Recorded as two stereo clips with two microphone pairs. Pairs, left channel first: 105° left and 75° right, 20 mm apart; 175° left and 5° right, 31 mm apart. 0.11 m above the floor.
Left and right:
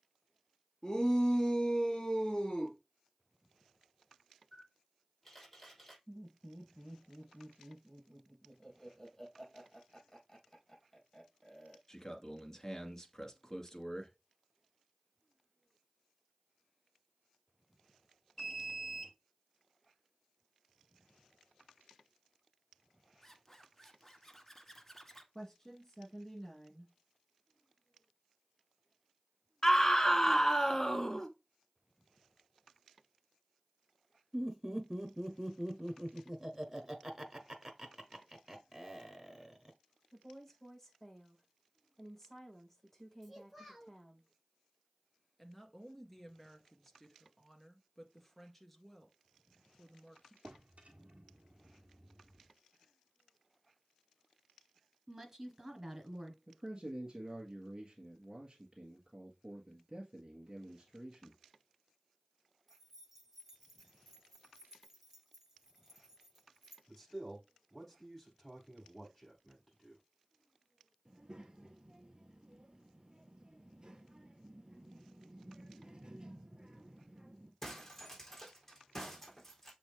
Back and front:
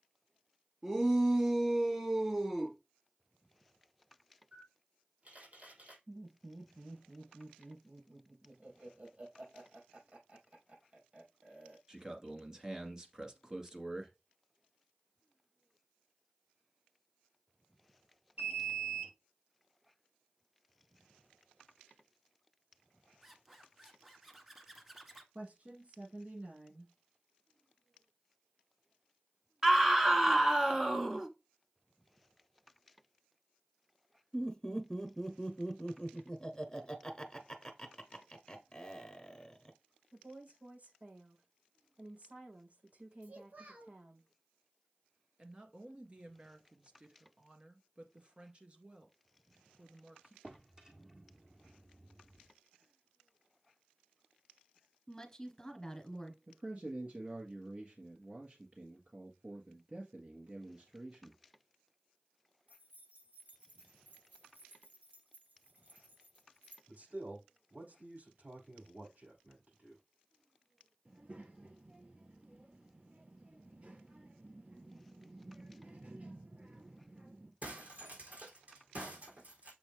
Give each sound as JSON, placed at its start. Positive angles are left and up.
{"t": 0.8, "sound": "a shout", "azimuth_deg": 65, "distance_m": 1.5}
{"t": 4.5, "sound": "a camera shutter", "azimuth_deg": 20, "distance_m": 4.5}
{"t": 6.1, "sound": "laughter", "azimuth_deg": 30, "distance_m": 4.5}
{"t": 11.9, "sound": "a man speaking", "azimuth_deg": 50, "distance_m": 1.9}
{"t": 18.4, "sound": "an alarm", "azimuth_deg": 15, "distance_m": 5.5}
{"t": 23.2, "sound": "a zipper", "azimuth_deg": 55, "distance_m": 1.3}
{"t": 25.4, "sound": "a woman speaking", "azimuth_deg": 30, "distance_m": 5.0}
{"t": 29.6, "sound": "a scream", "azimuth_deg": 55, "distance_m": 1.4}
{"t": 34.3, "sound": "laughter", "azimuth_deg": -125, "distance_m": 1.1}
{"t": 40.1, "sound": "a woman speaking", "azimuth_deg": 20, "distance_m": 5.0}
{"t": 43.2, "sound": "a child speaking", "azimuth_deg": 5, "distance_m": 1.8}
{"t": 45.4, "sound": "a woman speaking", "azimuth_deg": 20, "distance_m": 1.7}
{"t": 50.4, "sound": "a drawer", "azimuth_deg": -70, "distance_m": 1.5}
{"t": 55.1, "sound": "a woman speaking", "azimuth_deg": -130, "distance_m": 1.4}
{"t": 56.5, "sound": "a man speaking", "azimuth_deg": -30, "distance_m": 1.8}
{"t": 62.7, "sound": "keys jangling", "azimuth_deg": 0, "distance_m": 4.0}
{"t": 66.9, "sound": "a man speaking", "azimuth_deg": 15, "distance_m": 6.5}
{"t": 71.0, "sound": "a child speaking", "azimuth_deg": -30, "distance_m": 1.3}
{"t": 77.6, "sound": "breaking glass", "azimuth_deg": 25, "distance_m": 4.0}